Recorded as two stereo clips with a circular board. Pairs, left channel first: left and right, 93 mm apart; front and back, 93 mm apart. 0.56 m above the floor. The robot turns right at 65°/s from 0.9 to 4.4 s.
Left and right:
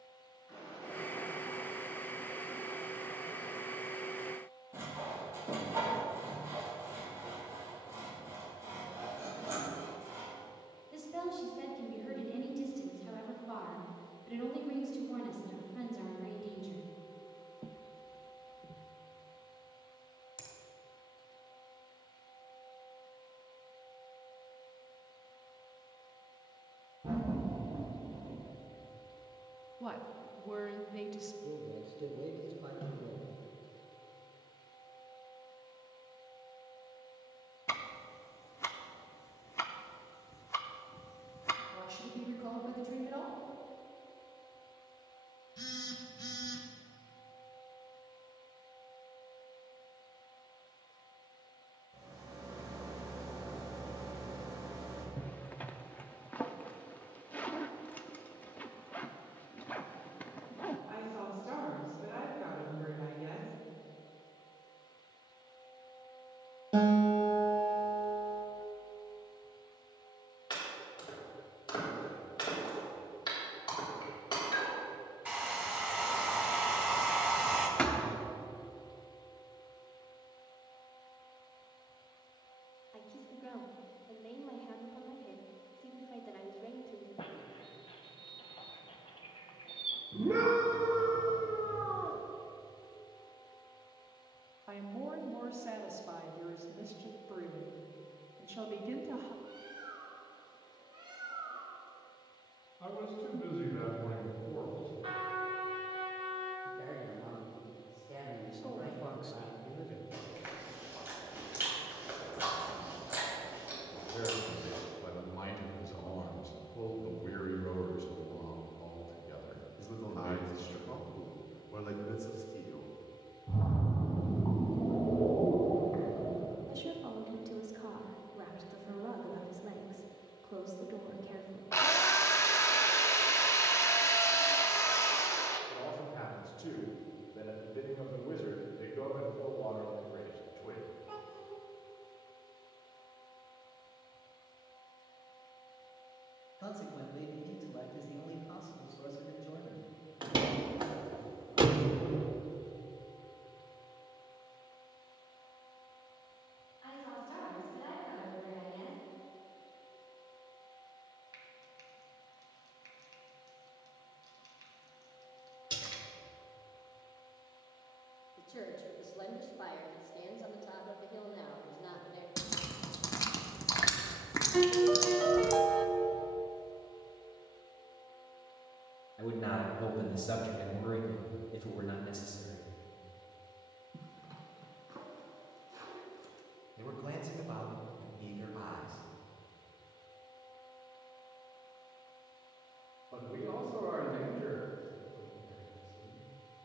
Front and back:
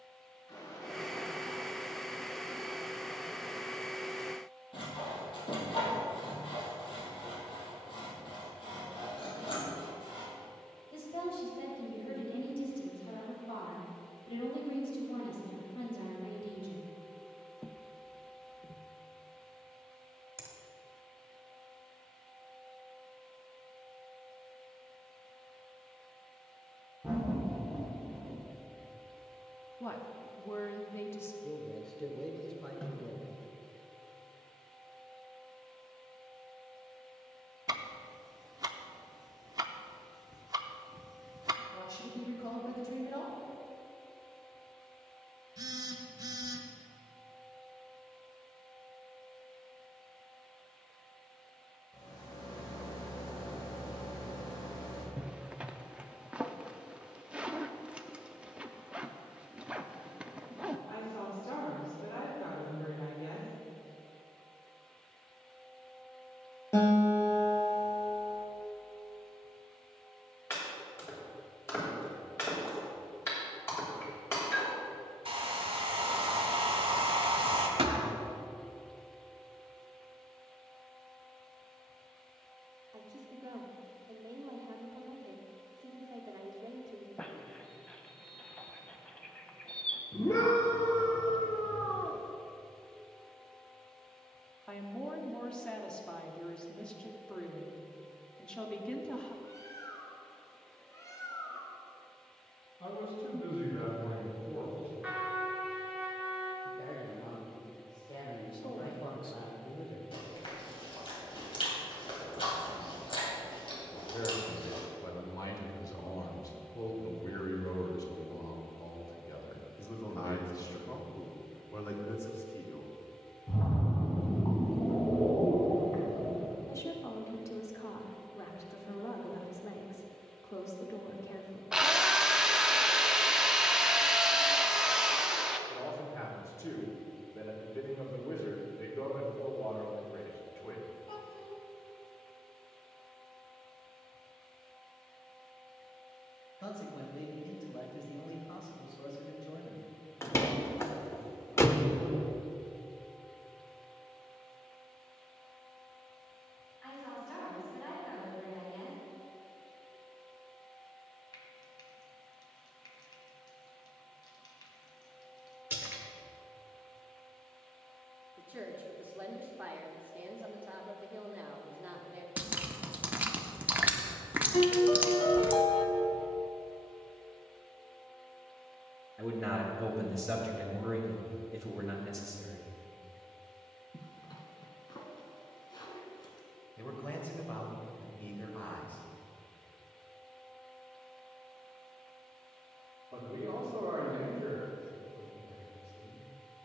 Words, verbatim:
The spell she said can be heard at any distance, however far, but it only rings to warn us that our friends are in great danger. What? Weren't they just... Gilbreth stood waving his pipe in the doorway. Why should he be recalled by the dream at all? I saw stars, but I've got over it, I guess. I kissed the ground and, laying my hand upon my head, signified that I was ready to leave. No! I am more and more satisfied there is mischief brewing, and shall begin to... Hu I was too busy that morning with Forrest. He darted among them, scattering some dry fungus onto the litter. Terrified by the might of his arms, he pulled the weary rowers along all together. His little legs strong were like bits of steel. Escher followed him to his car, wrapped the fur rug about his legs, closed the door carefully. It often happens, too, that at the bidding of the wizard, they go and pour water on the graves with a twig. Consequently, the intellect is the only possible source of enjoyment. I saw stars, but I've got over it, I guess. The church with the slender spire that stands on the top of the hill now was not there. I would not open the subject of murder again if it were not necessary. They were glancing about with eager eyes. But we also are in danger, said the Queen impetuously.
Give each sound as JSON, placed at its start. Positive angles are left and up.
{"t": 0.5, "sound": "an explosion", "azimuth_deg": 45, "distance_m": 3.5}
{"t": 4.7, "sound": "sawing", "azimuth_deg": -30, "distance_m": 3.5}
{"t": 10.9, "sound": "a woman speaking", "azimuth_deg": -5, "distance_m": 3.0}
{"t": 17.6, "sound": "footsteps", "azimuth_deg": -80, "distance_m": 0.8}
{"t": 20.4, "sound": "a finger snap", "azimuth_deg": 115, "distance_m": 1.5}
{"t": 27.0, "sound": "laughter", "azimuth_deg": -100, "distance_m": 2.0}
{"t": 29.8, "sound": "a woman speaking", "azimuth_deg": -5, "distance_m": 0.8}
{"t": 31.4, "sound": "a man speaking", "azimuth_deg": -85, "distance_m": 1.3}
{"t": 32.8, "sound": "a snare drum", "azimuth_deg": 75, "distance_m": 3.5}
{"t": 37.7, "sound": "ticking", "azimuth_deg": 145, "distance_m": 0.6}
{"t": 41.7, "sound": "a woman speaking", "azimuth_deg": -45, "distance_m": 3.0}
{"t": 45.6, "sound": "a phone buzzing", "azimuth_deg": 135, "distance_m": 1.2}
{"t": 51.9, "sound": "a rattle", "azimuth_deg": -45, "distance_m": 2.0}
{"t": 55.2, "sound": "a zipper", "azimuth_deg": 125, "distance_m": 0.5}
{"t": 60.9, "sound": "a woman speaking", "azimuth_deg": -30, "distance_m": 1.7}
{"t": 66.7, "sound": "a guitar", "azimuth_deg": -60, "distance_m": 2.5}
{"t": 70.5, "sound": "chopping", "azimuth_deg": 60, "distance_m": 3.0}
{"t": 75.2, "sound": "a hair dryer", "azimuth_deg": -165, "distance_m": 1.5}
{"t": 77.8, "sound": "a thud", "azimuth_deg": 170, "distance_m": 1.1}
{"t": 82.9, "sound": "a woman speaking", "azimuth_deg": 165, "distance_m": 1.4}
{"t": 87.2, "sound": "a squeak", "azimuth_deg": 80, "distance_m": 0.9}
{"t": 90.1, "sound": "a scream", "azimuth_deg": -40, "distance_m": 1.1}
{"t": 94.7, "sound": "a woman speaking", "azimuth_deg": -70, "distance_m": 1.1}
{"t": 99.4, "sound": "a bird", "azimuth_deg": -55, "distance_m": 1.3}
{"t": 102.8, "sound": "a man speaking", "azimuth_deg": 15, "distance_m": 4.0}
{"t": 105.0, "sound": "a trumpet", "azimuth_deg": -105, "distance_m": 1.9}
{"t": 106.7, "sound": "a man speaking", "azimuth_deg": -40, "distance_m": 1.4}
{"t": 108.4, "sound": "a man speaking", "azimuth_deg": 5, "distance_m": 1.8}
{"t": 110.1, "sound": "chewing", "azimuth_deg": -20, "distance_m": 3.0}
{"t": 113.9, "sound": "a man speaking", "azimuth_deg": 40, "distance_m": 1.7}
{"t": 119.8, "sound": "a man speaking", "azimuth_deg": 50, "distance_m": 1.3}
{"t": 123.5, "sound": "a splash", "azimuth_deg": 45, "distance_m": 3.0}
{"t": 126.7, "sound": "a woman speaking", "azimuth_deg": -50, "distance_m": 1.2}
{"t": 131.7, "sound": "a drill", "azimuth_deg": 105, "distance_m": 0.6}
{"t": 135.7, "sound": "a man speaking", "azimuth_deg": 55, "distance_m": 1.9}
{"t": 141.1, "sound": "a child speaking", "azimuth_deg": -15, "distance_m": 1.9}
{"t": 146.6, "sound": "a man speaking", "azimuth_deg": 40, "distance_m": 2.5}
{"t": 150.2, "sound": "a door slam", "azimuth_deg": -60, "distance_m": 0.9}
{"t": 156.8, "sound": "a woman speaking", "azimuth_deg": 60, "distance_m": 4.0}
{"t": 161.3, "sound": "frying", "azimuth_deg": -45, "distance_m": 1.3}
{"t": 165.7, "sound": "a splash", "azimuth_deg": -120, "distance_m": 1.4}
{"t": 168.4, "sound": "a woman speaking", "azimuth_deg": 115, "distance_m": 1.3}
{"t": 172.4, "sound": "dripping", "azimuth_deg": 115, "distance_m": 0.7}
{"t": 174.5, "sound": "a piano", "azimuth_deg": 5, "distance_m": 1.2}
{"t": 179.2, "sound": "a man speaking", "azimuth_deg": 90, "distance_m": 1.3}
{"t": 183.9, "sound": "a zipper", "azimuth_deg": -40, "distance_m": 1.5}
{"t": 186.8, "sound": "a man speaking", "azimuth_deg": -70, "distance_m": 2.0}
{"t": 193.1, "sound": "a man speaking", "azimuth_deg": -125, "distance_m": 3.5}